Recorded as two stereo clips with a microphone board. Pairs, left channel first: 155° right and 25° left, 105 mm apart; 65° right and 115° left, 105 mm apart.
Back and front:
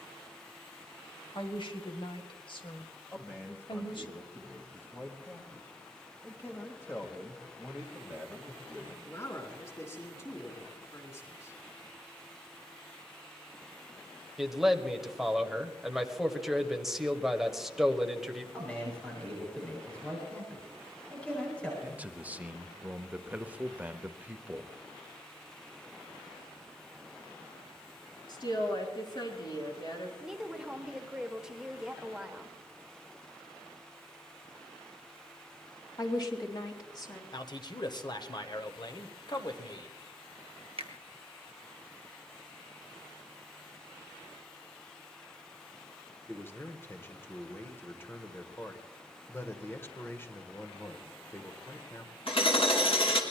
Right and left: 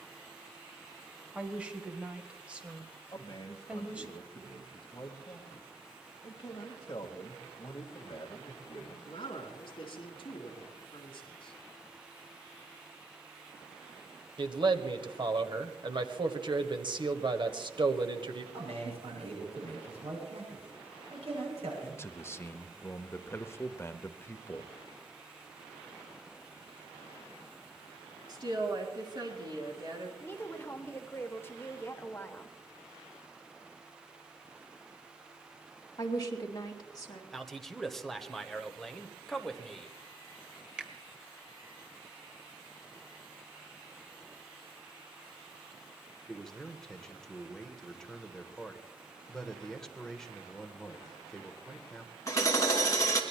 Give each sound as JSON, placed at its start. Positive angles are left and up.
{"t": 1.4, "sound": "a woman speaking", "azimuth_deg": -170, "distance_m": 1.8}
{"t": 3.1, "sound": "a man speaking", "azimuth_deg": -100, "distance_m": 1.5}
{"t": 9.1, "sound": "a man speaking", "azimuth_deg": -100, "distance_m": 4.5}
{"t": 14.4, "sound": "a man speaking", "azimuth_deg": 110, "distance_m": 1.4}
{"t": 18.5, "sound": "a man speaking", "azimuth_deg": 125, "distance_m": 7.5}
{"t": 21.8, "sound": "a man speaking", "azimuth_deg": -35, "distance_m": 0.9}
{"t": 28.3, "sound": "a woman speaking", "azimuth_deg": 160, "distance_m": 4.5}
{"t": 30.2, "sound": "a woman speaking", "azimuth_deg": -50, "distance_m": 1.3}
{"t": 36.0, "sound": "a woman speaking", "azimuth_deg": -115, "distance_m": 3.0}
{"t": 37.3, "sound": "a man speaking", "azimuth_deg": -155, "distance_m": 1.3}
{"t": 40.8, "sound": "a finger snap", "azimuth_deg": 35, "distance_m": 1.7}
{"t": 46.3, "sound": "a man speaking", "azimuth_deg": -145, "distance_m": 1.3}
{"t": 52.3, "sound": "hammering", "azimuth_deg": -125, "distance_m": 3.0}